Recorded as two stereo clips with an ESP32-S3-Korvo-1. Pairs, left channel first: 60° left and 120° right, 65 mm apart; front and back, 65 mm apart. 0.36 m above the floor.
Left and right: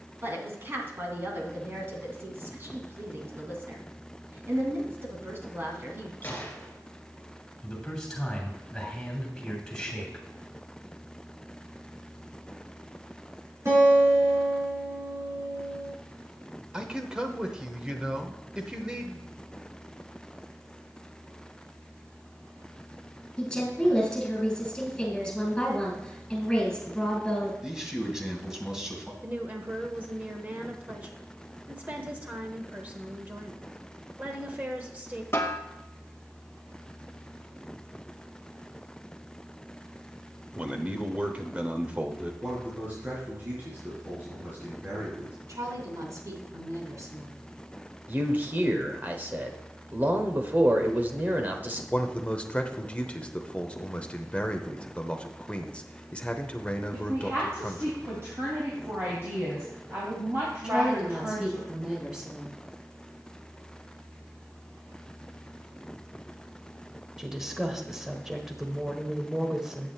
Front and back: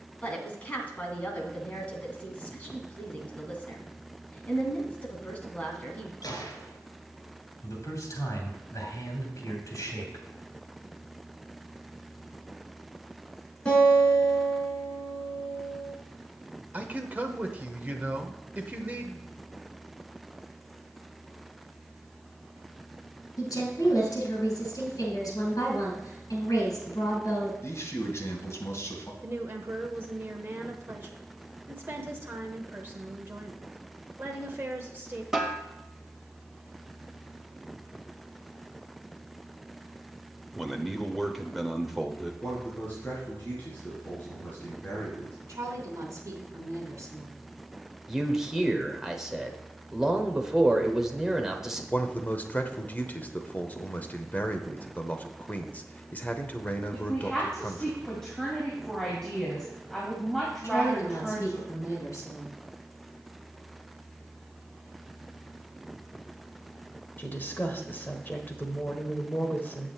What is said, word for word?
but it was capped by the other with a narrative that seemed especially pleasing to the listener. In the midst of a burst of laughter, he... For the first time, the hand appeared to shake. I can come with you, you know, if you need... He gently lifted her resisting fingers one by one and raised the broad bow. These few examples must suffice. The new emperor was a mere man of pleasure and spent his time in personal enjoyment, letting affairs of state... When the needlework had been unfolded... One of the most dreadful duties that falls almost invariably... Charlie did not speak for nervously. You'd hear, I said, long before it was near enough to... One of the most dreadful duties that falls almost invariably to the lot of queens is having to reign over a adopted country. If we had to seek paternity for ideas, I would much rather... Charlie did not speak for nervously. She discussed the subject of the morning with Morgensen,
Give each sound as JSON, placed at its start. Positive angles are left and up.
{"t": 0.2, "sound": "a woman speaking", "azimuth_deg": -70, "distance_m": 2.5}
{"t": 6.2, "sound": "a gunshot", "azimuth_deg": -5, "distance_m": 2.0}
{"t": 7.6, "sound": "a man speaking", "azimuth_deg": -15, "distance_m": 3.0}
{"t": 13.7, "sound": "a guitar", "azimuth_deg": -75, "distance_m": 4.5}
{"t": 16.7, "sound": "a man speaking", "azimuth_deg": 180, "distance_m": 1.0}
{"t": 23.4, "sound": "a woman speaking", "azimuth_deg": -20, "distance_m": 4.5}
{"t": 27.6, "sound": "a man speaking", "azimuth_deg": -40, "distance_m": 2.0}
{"t": 29.2, "sound": "a woman speaking", "azimuth_deg": -160, "distance_m": 1.0}
{"t": 35.3, "sound": "a snare drum", "azimuth_deg": 100, "distance_m": 1.3}
{"t": 40.5, "sound": "a man speaking", "azimuth_deg": -95, "distance_m": 0.8}
{"t": 42.4, "sound": "a man speaking", "azimuth_deg": -60, "distance_m": 4.5}
{"t": 45.5, "sound": "a woman speaking", "azimuth_deg": -140, "distance_m": 3.0}
{"t": 48.1, "sound": "a man speaking", "azimuth_deg": -105, "distance_m": 1.1}
{"t": 51.9, "sound": "a man speaking", "azimuth_deg": 15, "distance_m": 0.9}
{"t": 56.9, "sound": "a woman speaking", "azimuth_deg": -80, "distance_m": 2.5}
{"t": 60.6, "sound": "a woman speaking", "azimuth_deg": -40, "distance_m": 3.5}
{"t": 67.2, "sound": "a woman speaking", "azimuth_deg": -40, "distance_m": 1.3}